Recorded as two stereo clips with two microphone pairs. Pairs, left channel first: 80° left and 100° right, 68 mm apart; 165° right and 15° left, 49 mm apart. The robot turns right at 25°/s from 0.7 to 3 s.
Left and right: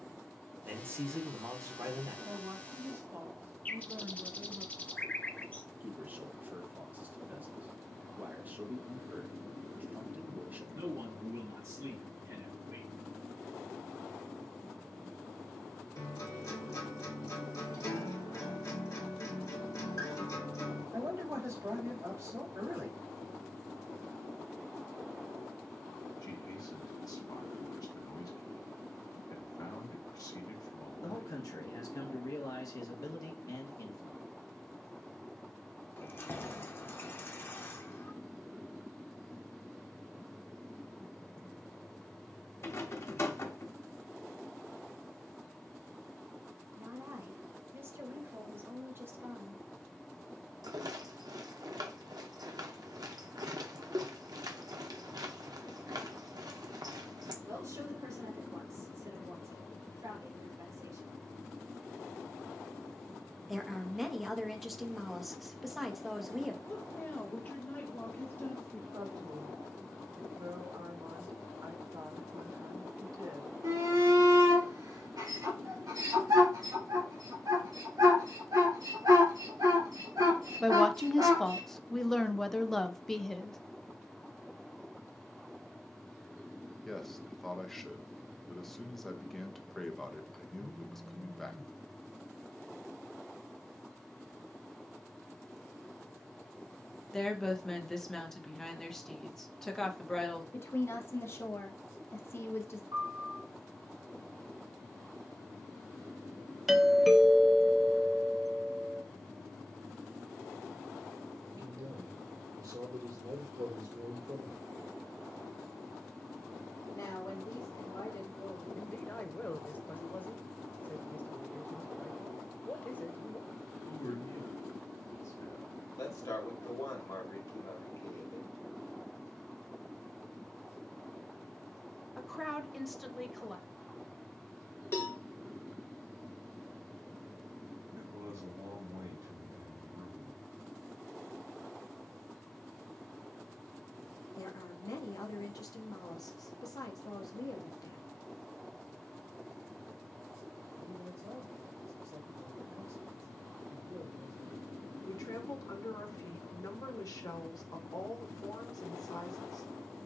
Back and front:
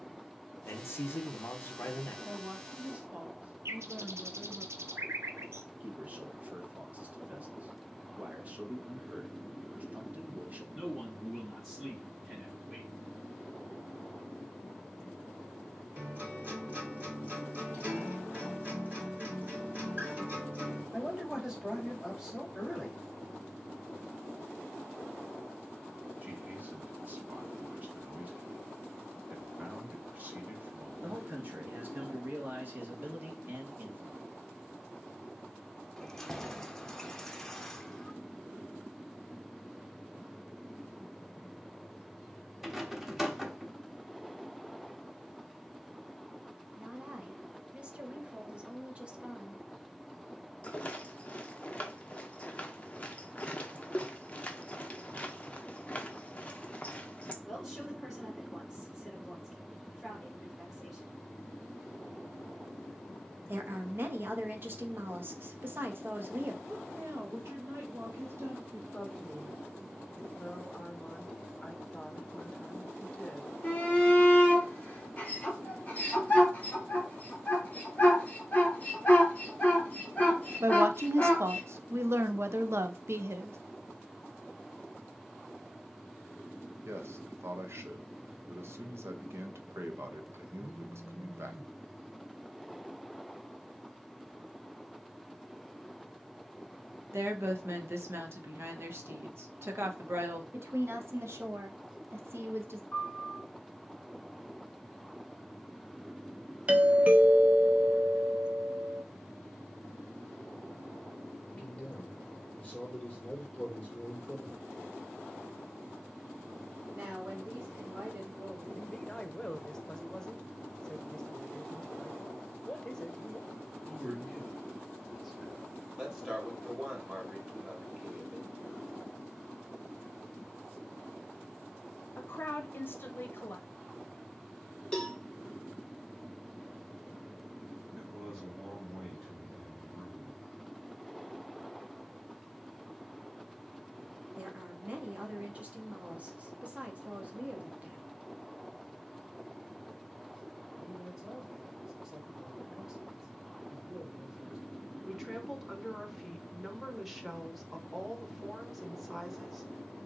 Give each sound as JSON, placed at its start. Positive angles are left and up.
{"t": 0.6, "sound": "a man speaking", "azimuth_deg": -155, "distance_m": 0.9}
{"t": 2.2, "sound": "a woman speaking", "azimuth_deg": -60, "distance_m": 0.7}
{"t": 3.6, "sound": "a bird", "azimuth_deg": 15, "distance_m": 0.5}
{"t": 5.8, "sound": "a man speaking", "azimuth_deg": -35, "distance_m": 1.1}
{"t": 10.7, "sound": "a man speaking", "azimuth_deg": -75, "distance_m": 2.0}
{"t": 15.9, "sound": "a guitar", "azimuth_deg": 65, "distance_m": 2.0}
{"t": 20.9, "sound": "a man speaking", "azimuth_deg": -65, "distance_m": 2.5}
{"t": 26.2, "sound": "a man speaking", "azimuth_deg": 60, "distance_m": 1.4}
{"t": 31.0, "sound": "a man speaking", "azimuth_deg": 60, "distance_m": 1.3}
{"t": 36.0, "sound": "keys jangling", "azimuth_deg": 120, "distance_m": 0.6}
{"t": 42.6, "sound": "a rattle", "azimuth_deg": 100, "distance_m": 0.8}
{"t": 46.8, "sound": "a woman speaking", "azimuth_deg": -50, "distance_m": 0.9}
{"t": 50.6, "sound": "a rattle", "azimuth_deg": -100, "distance_m": 0.7}
{"t": 57.5, "sound": "a woman speaking", "azimuth_deg": -80, "distance_m": 3.5}
{"t": 63.5, "sound": "a woman speaking", "azimuth_deg": -10, "distance_m": 1.0}
{"t": 66.7, "sound": "a woman speaking", "azimuth_deg": 25, "distance_m": 1.5}
{"t": 68.9, "sound": "a woman speaking", "azimuth_deg": -90, "distance_m": 1.4}
{"t": 73.6, "sound": "a shout", "azimuth_deg": -105, "distance_m": 3.0}
{"t": 80.6, "sound": "a woman speaking", "azimuth_deg": 0, "distance_m": 0.6}
{"t": 86.8, "sound": "a man speaking", "azimuth_deg": -5, "distance_m": 0.8}
{"t": 90.6, "sound": "a phone buzzing", "azimuth_deg": -55, "distance_m": 0.5}
{"t": 97.1, "sound": "a woman speaking", "azimuth_deg": 0, "distance_m": 1.0}
{"t": 100.5, "sound": "a woman speaking", "azimuth_deg": 30, "distance_m": 1.0}
{"t": 102.9, "sound": "a piano", "azimuth_deg": -100, "distance_m": 1.3}
{"t": 106.7, "sound": "a doorbell", "azimuth_deg": -10, "distance_m": 0.7}
{"t": 111.5, "sound": "a man speaking", "azimuth_deg": -100, "distance_m": 3.5}
{"t": 116.9, "sound": "a woman speaking", "azimuth_deg": 70, "distance_m": 1.5}
{"t": 118.8, "sound": "a man speaking", "azimuth_deg": 130, "distance_m": 0.8}
{"t": 123.9, "sound": "a man speaking", "azimuth_deg": 100, "distance_m": 2.5}
{"t": 126.0, "sound": "a man speaking", "azimuth_deg": 90, "distance_m": 1.8}
{"t": 132.2, "sound": "a woman speaking", "azimuth_deg": 165, "distance_m": 0.6}
{"t": 134.9, "sound": "a cowbell", "azimuth_deg": 125, "distance_m": 1.1}
{"t": 137.9, "sound": "a man speaking", "azimuth_deg": -70, "distance_m": 1.6}
{"t": 144.4, "sound": "a woman speaking", "azimuth_deg": 70, "distance_m": 0.7}
{"t": 150.8, "sound": "a man speaking", "azimuth_deg": -65, "distance_m": 3.0}
{"t": 155.1, "sound": "a woman speaking", "azimuth_deg": 100, "distance_m": 1.0}